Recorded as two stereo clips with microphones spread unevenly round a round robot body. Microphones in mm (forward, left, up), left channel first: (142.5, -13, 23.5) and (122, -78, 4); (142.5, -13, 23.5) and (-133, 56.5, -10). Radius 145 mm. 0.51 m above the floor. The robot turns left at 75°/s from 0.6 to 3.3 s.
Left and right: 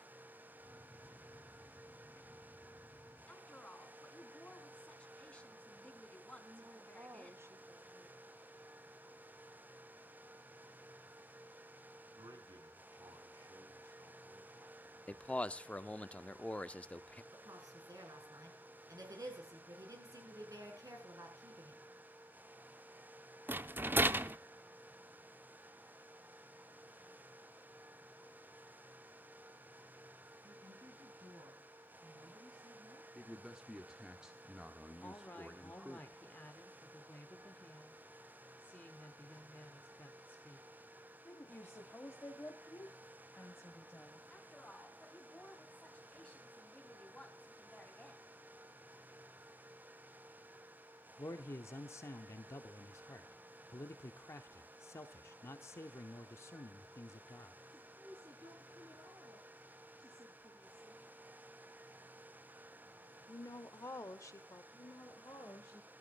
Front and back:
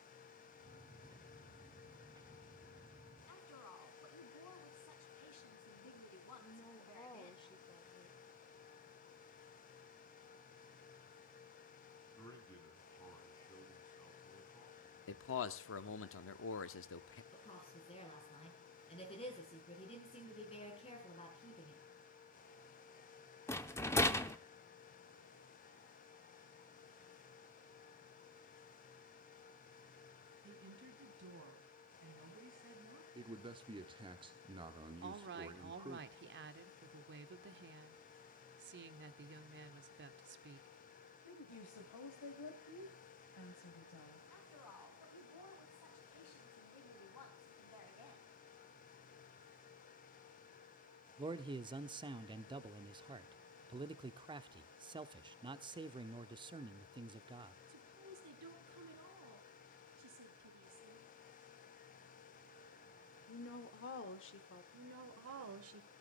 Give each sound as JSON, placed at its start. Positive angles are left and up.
{"t": 3.3, "sound": "a woman speaking", "azimuth_deg": 0, "distance_m": 4.5}
{"t": 6.4, "sound": "a woman speaking", "azimuth_deg": -90, "distance_m": 1.4}
{"t": 12.2, "sound": "a man speaking", "azimuth_deg": -90, "distance_m": 4.5}
{"t": 15.1, "sound": "a man speaking", "azimuth_deg": -10, "distance_m": 0.8}
{"t": 17.3, "sound": "a woman speaking", "azimuth_deg": -85, "distance_m": 7.0}
{"t": 23.5, "sound": "a rattle", "azimuth_deg": -100, "distance_m": 0.7}
{"t": 30.4, "sound": "a woman speaking", "azimuth_deg": -145, "distance_m": 4.0}
{"t": 33.1, "sound": "a man speaking", "azimuth_deg": -150, "distance_m": 1.1}
{"t": 35.0, "sound": "a woman speaking", "azimuth_deg": 150, "distance_m": 1.2}
{"t": 41.2, "sound": "a woman speaking", "azimuth_deg": 10, "distance_m": 2.5}
{"t": 44.3, "sound": "a woman speaking", "azimuth_deg": -10, "distance_m": 4.0}
{"t": 51.2, "sound": "a man speaking", "azimuth_deg": 120, "distance_m": 0.8}
{"t": 57.7, "sound": "a woman speaking", "azimuth_deg": -165, "distance_m": 6.0}
{"t": 63.3, "sound": "a woman speaking", "azimuth_deg": 30, "distance_m": 1.5}
{"t": 64.7, "sound": "a woman speaking", "azimuth_deg": 145, "distance_m": 2.0}